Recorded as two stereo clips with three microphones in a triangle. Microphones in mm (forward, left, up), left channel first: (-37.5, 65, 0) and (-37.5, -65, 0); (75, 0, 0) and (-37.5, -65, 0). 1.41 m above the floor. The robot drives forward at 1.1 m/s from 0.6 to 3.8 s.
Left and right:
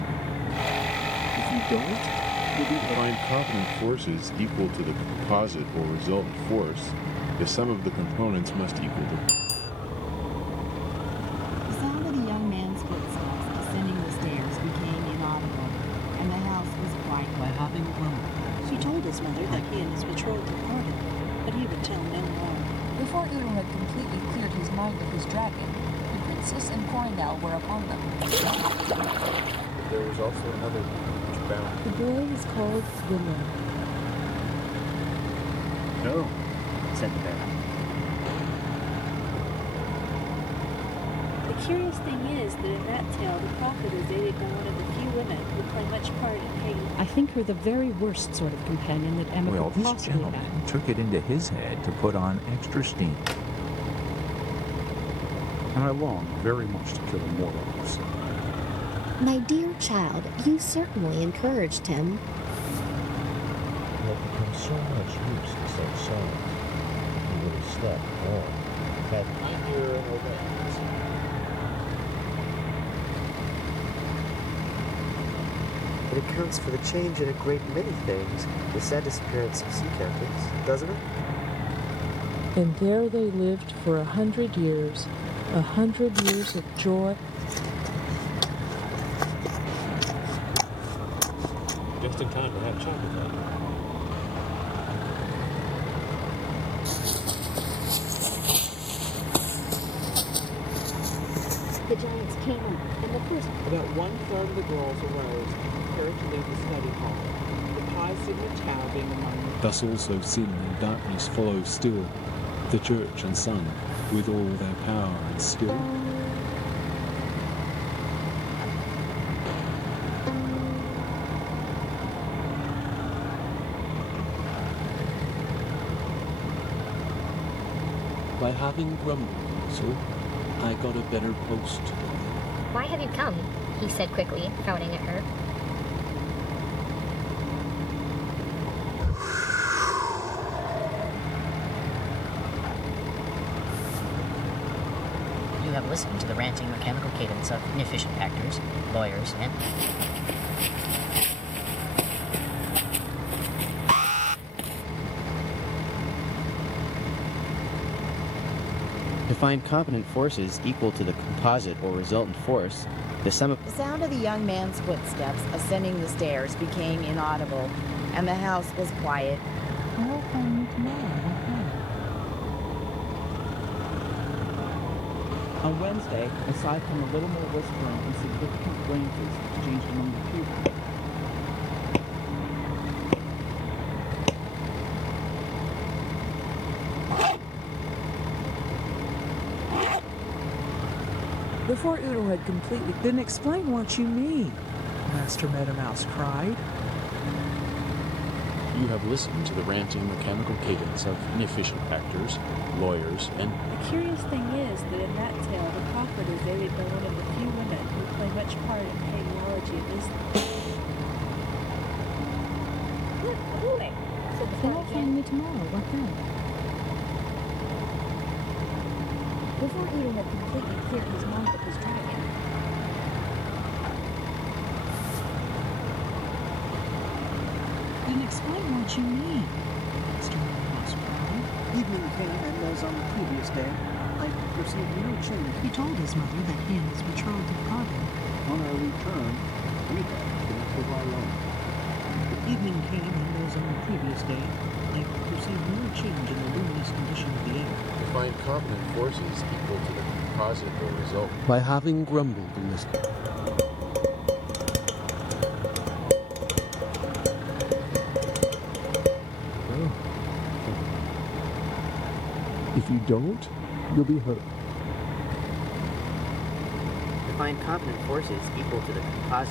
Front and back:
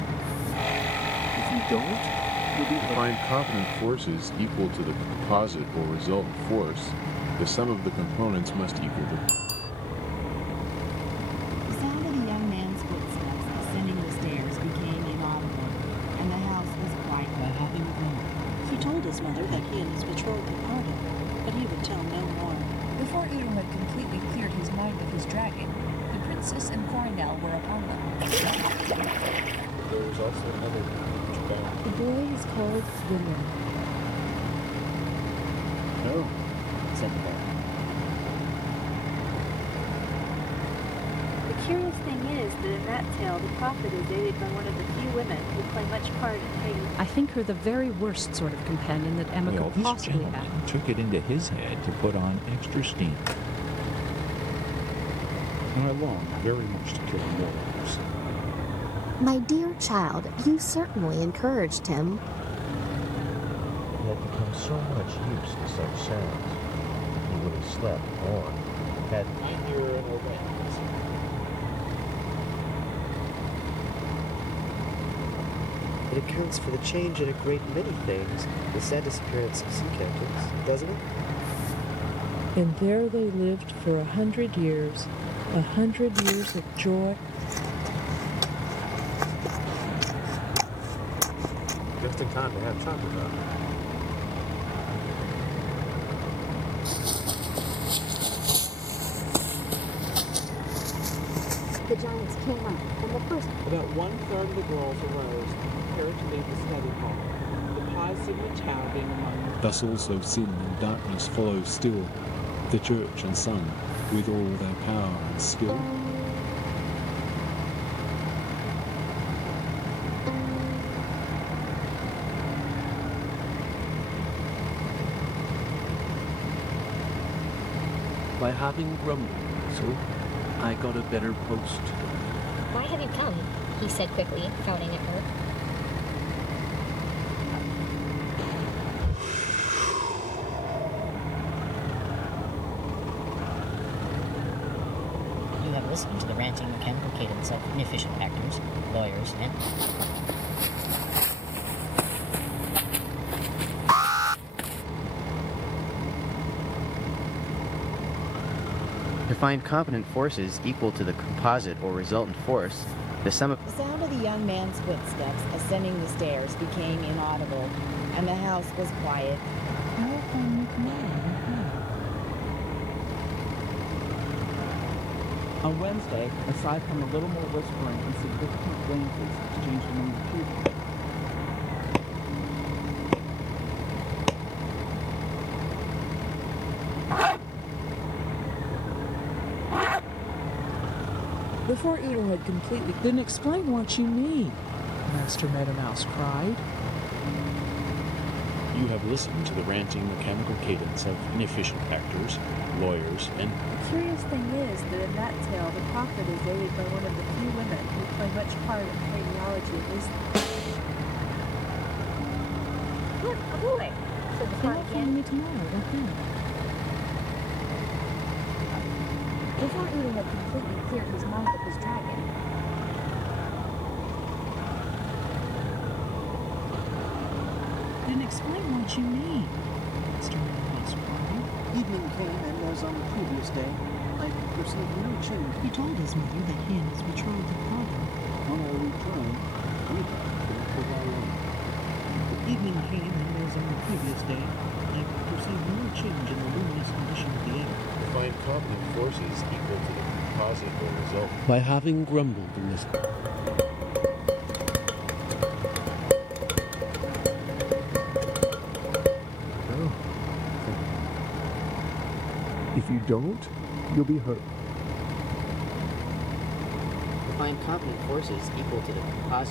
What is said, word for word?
If you don't, you'll be find competent forces equal to the composite or resultant force, the sum of the components must equal the... The sound of a young man's footsteps ascending the stairs became inaudible, and the house was quiet. How they were grown. He told his mother that he and his betrothed had parted, but he would tell no more. Before Udon had completely cleared his mind of his dragon, the princess and Coronel were upon them. There was also another which bound. The boy is called Vinland. No, said the bear. The curious thing is that in that tale, the prophet is aided by one of the few women who play much part in Hades. I think her the very worst sort of companion that Emma well, could possibly have. He took it into his head to put on extra steam. And I long very much to kill mortals. My dear child, you certainly encouraged him. He had become so much used to such sounds. He really slept or had ear and obey. It accounts for the change in a great many things, the sad disappearance of sea captains, doesn't it? And there they lived for a hundred years, a hundred years of joy. Just in time to have chocolate out. The giants came up, and the first... About one-third of the girls arose and prepared to leave the study hall, the Pi Sigma Tau being among them. Thus also sin and darkness follow still, the church and sun, with all their power and skill. By having grumbled, so I got a better post. Why have you come? He said quickly, frowning at her. You have listened to the ranting mechanical cadence of inefficient actors, lawyers, and... To find competent forces equal to the composite or resultant force, the sum of... The sound of the young man's footsteps ascending the stairs became inaudible, and the house was quiet. I'll find you tomorrow. On Wednesday, aside from a little more whispering and significant glances exchanged among the pupils, Before Udo had completely... Then explain what you mean, Master Meadowmouse cried. You have listened to the ranting mechanical cadence of inefficient actors, lawyers, and... The curious thing is that in that tale, the prophet is aided by one of the few women who play much part in genealogy and is... Look, a boy! Said the frog again. Me tomorrow, what then? Before Udo had completely cleared his mind of his dragon. Then explain what you mean, Master Meadowmouse cried. Evening came and as on the previous day, I perceived no change. He told his mother that he and his betrothed had parted. On our return, we had to for our own. The evening came and as on the previous day, I perceived no change in the luminous condition of the air. To find competent forces equal to the composite or result. By having grumbled in this... Oh. If you don't, you'll be hurt. To find competent forces equal to the composite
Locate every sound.
1.4 s a man speaking: 85° left; by 3.1 s 130° left
2.8 s a man speaking: 65° right; by 9.2 s 110° right
9.3 s a bicycle bell: 70° right
11.7 s a woman speaking: 125° right
17.4 s a man speaking: 5° left
18.7 s a woman speaking: 110° right
23.0 s a woman speaking: 145° right
28.2 s a splash: 135° right
29.8 s a man speaking: 165° right
31.9 s a woman speaking: 135° right
36.0 s a man speaking: 175° left
41.5 s a woman speaking: 110° left
47.0 s a woman speaking: 120° left
49.5 s a man speaking: 160° right
53.3 s a drawer: 10° right
55.8 s a man speaking: 160° right
59.2 s a woman speaking: 80° right
64.0 s a man speaking: 70° right
69.4 s a man speaking: 125° right
76.1 s a man speaking: 25° left
82.6 s a woman speaking: 145° right
86.2 s chewing: 145° left
92.0 s a man speaking: 95° left
96.8 s running footsteps: 110° right; by 101.8 s 115° left
101.9 s a woman speaking: 95° left
103.7 s a woman speaking: 115° right
109.6 s a man speaking: 60° left
115.7 s a violin: 150° left
128.4 s a man speaking: 130° left
132.7 s a woman speaking: 10° right
139.0 s a whoosh: 155° right
145.6 s a man speaking: 175° right
149.6 s running footsteps: 95° right; by 154.8 s 55° right
153.9 s an alarm: 85° right
159.3 s a man speaking: 130° left
163.7 s a woman speaking: straight behind
169.8 s a woman speaking: 145° right
175.6 s a woman speaking: 70° left
180.7 s chopping: 120° left
187.1 s a zipper: 75° right
191.7 s a woman speaking: 20° left
193.0 s a woman speaking: 25° right
198.7 s a man speaking: 135° right
203.7 s a woman speaking: 80° right
210.3 s a snare drum: 60° right
213.2 s a woman speaking: 65° right
214.5 s a woman speaking: 40° left
219.6 s a woman speaking: 100° left
221.5 s a piano: 75° right
228.1 s a woman speaking: 130° right
231.7 s a man speaking: 150° left
235.6 s a woman speaking: 175° left
238.5 s a man speaking: 175° left
242.5 s a man speaking: 125° right
248.0 s a man speaking: 140° right
251.5 s a man speaking: 30° left
252.9 s dishes clattering: 70° right
259.7 s a man speaking: 140° left
262.8 s a man speaking: 135° left
267.3 s a man speaking: 15° right